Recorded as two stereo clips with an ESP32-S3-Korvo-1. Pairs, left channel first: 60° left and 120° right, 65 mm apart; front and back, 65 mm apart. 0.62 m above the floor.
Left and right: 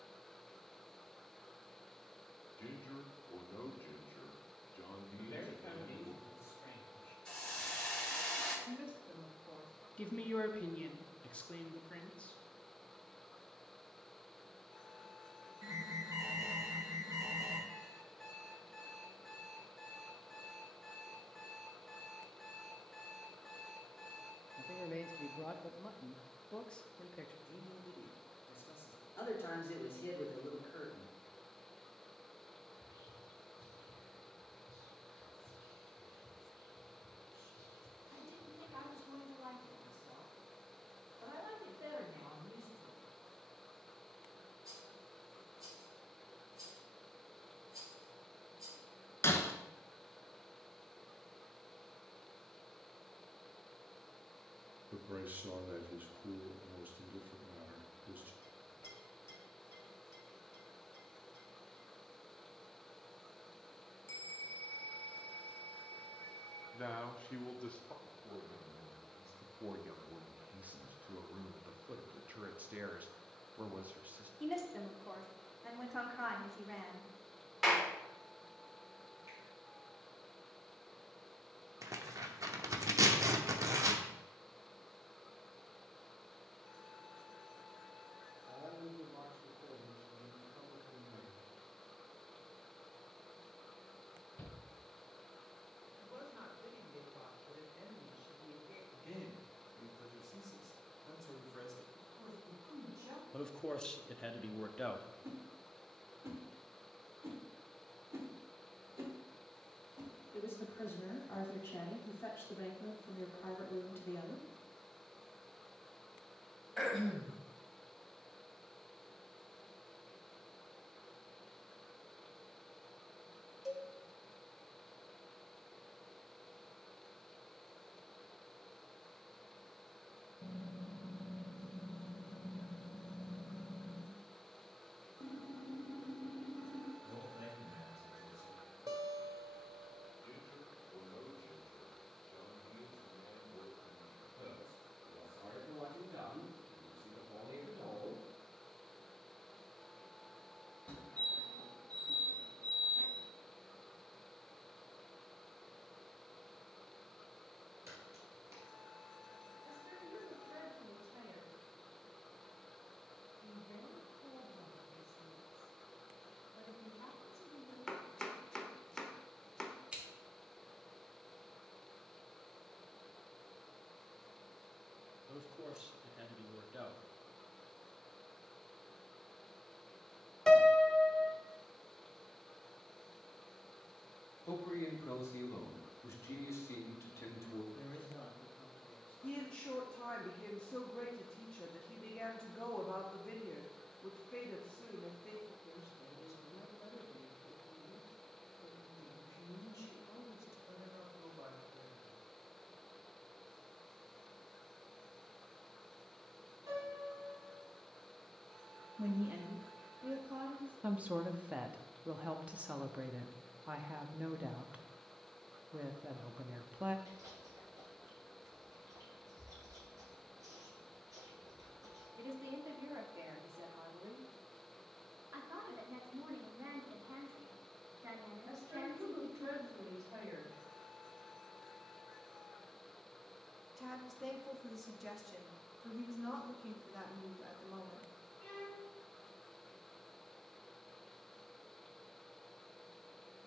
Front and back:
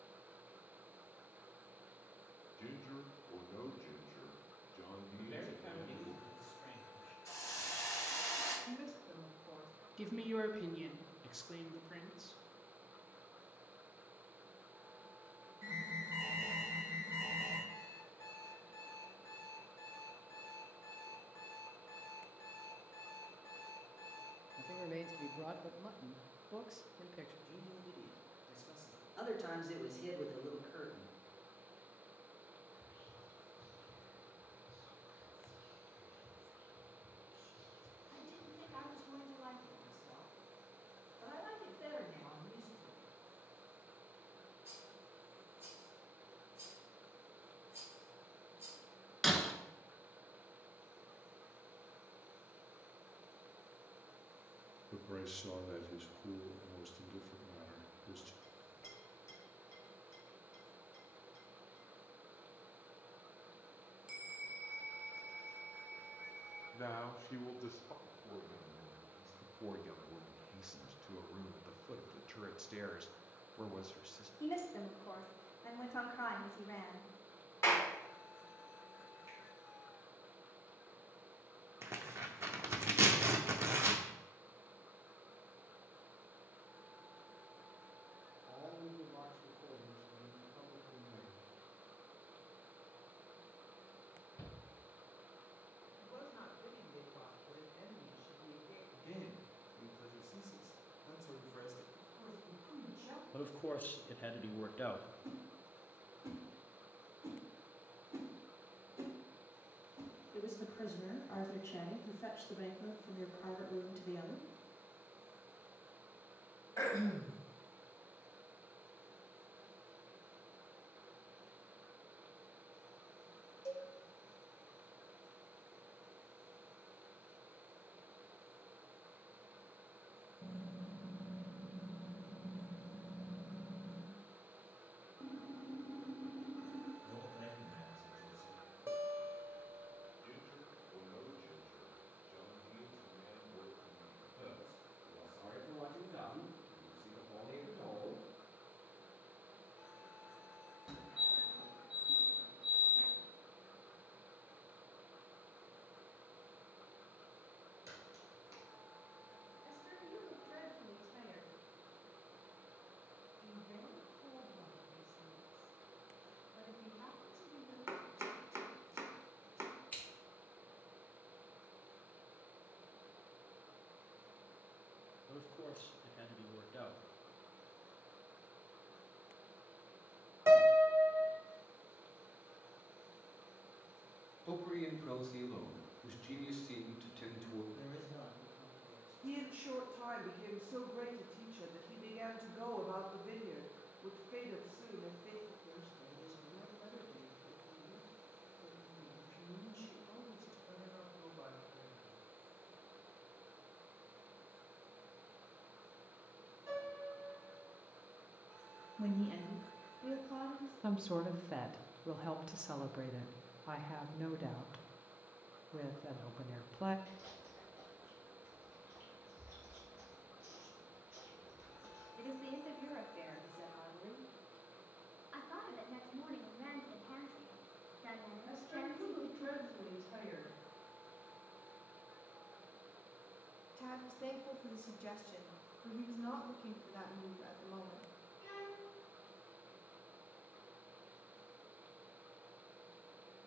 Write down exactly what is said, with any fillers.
Ginger or no ginger, John Dean. Very foundation strange. You missed them, of course. Give me your opinion, exclaimed the prince. Nothing remains to be brought but mutton, books, and pictures. Other times it was hid with a little curtain. I didn't think I was going to like it myself, but I like it better now. I'm used to it. But Bryce saw that his cool, almost indifferent manner was too. Now she will despise the poor young woman as the poor young woman hastened to a room at the foot of the turret stairs, where was her sister. He missed them, of course, and went on crying as he ran. All Eagle Box recordings are in the public domain. He was not picking the clock, but if enemies should be engaged. Again, any pleasure ceases. Until you've rested. Of course, we couldn't jump. But of course, it had to be worked out. It was the prisoner, Arthur Channing, who fetched the banknote from your private room to the other? But of course, it had to be worked out. Popery and prelacy alone, whose genius seemed to tend toward... There is none who come close. He in short time became so great a teacher that he began to go about the vineyard, which fadeth soon and fadeth. The first day was a red letter day to the dear, for in the afternoon she always better not go by prayer. When he ended, they applauded. Some sort of fete will help to celebrate it, I have no doubt, with an open-air play. It is the end of your affair, he said haughtily. I thought of it next morning and ran to the pantry. Diana, Esther, you look dreadfully tired. Tad was thankful for the suggestion, for he was not looking for that move at the moment.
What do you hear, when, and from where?
2.6 s a man speaking: 20° left, 1.0 m
5.2 s a man speaking: 30° left, 2.5 m
7.2 s a hiss: 10° right, 2.5 m
8.7 s a woman speaking: 110° right, 1.0 m
10.0 s a woman speaking: 105° left, 0.6 m
15.6 s an alarm: 140° right, 3 m
17.7 s an alarm clock: 20° right, 2.0 m
24.6 s a man speaking: 110° left, 0.5 m
27.4 s a man speaking: 60° left, 1.1 m
29.2 s a man speaking: 90° left, 1.6 m
32.7 s whispering: 140° right, 2.5 m
38.1 s a woman speaking: 135° right, 2 m
44.6 s a rattle: 135° right, 3.5 m
49.2 s breaking glass: 90° left, 0.9 m
54.9 s a man speaking: 85° right, 0.8 m
58.4 s a clink: 25° left, 2 m
64.1 s a bell: 100° left, 1.3 m
66.7 s a man speaking: 5° right, 0.8 m
68.0 s a man speaking: 150° right, 3 m
69.4 s a man speaking: 115° right, 0.6 m
74.4 s a woman speaking: 30° right, 1.2 m
77.6 s a clap: 30° right, 1.5 m
79.3 s a finger snap: 150° right, 2.5 m
81.8 s tearing paper: 140° right, 0.6 m
88.5 s a man speaking: 150° right, 1.3 m
94.4 s a shout: 15° left, 1.4 m
96.0 s a woman speaking: 40° right, 1.8 m
98.9 s a man speaking: 25° right, 1.7 m
102.0 s a woman speaking: 140° right, 3.5 m
103.3 s a man speaking: 5° right, 0.6 m
105.2 s a whoosh: 155° right, 1.1 m
110.3 s a woman speaking: 25° left, 1.7 m
116.8 s throat clearing: 25° right, 1.2 m
123.7 s a cowbell: 35° right, 1.3 m
130.4 s typing on a keyboard: 30° left, 0.6 m
137.0 s a man speaking: 145° right, 3.5 m
138.9 s a guitar: 135° right, 0.7 m
140.2 s a man speaking: 60° left, 2 m
144.4 s a man speaking: 130° right, 3.5 m
150.9 s a fire alarm: 105° left, 2 m
157.9 s a crack: 155° right, 2.5 m
159.6 s a woman speaking: 150° right, 2.5 m
163.4 s a woman speaking: 70° left, 2 m
167.9 s chopping: 140° left, 0.8 m
169.9 s scissors: 55° right, 1.7 m
175.3 s a man speaking: 50° right, 0.7 m
180.5 s a piano: 140° left, 0.7 m
184.4 s a man speaking: 70° left, 1.3 m
187.7 s a man speaking: 10° left, 1.9 m
189.2 s a woman speaking: 130° left, 0.8 m
195.6 s a woman speaking: 35° left, 2 m
200.7 s a man speaking: 135° right, 2.5 m
206.7 s a piano: 140° right, 3 m
209.0 s a woman speaking: 135° right, 0.7 m
210.8 s a woman speaking: 140° right, 0.6 m
217.1 s chewing: 135° right, 3 m
222.2 s a woman speaking: 125° right, 1.0 m
225.3 s a woman speaking: 120° right, 1.5 m
228.5 s a woman speaking: 130° right, 3 m
233.8 s a woman speaking: 30° right, 1.0 m
238.4 s a violin: 10° right, 1.5 m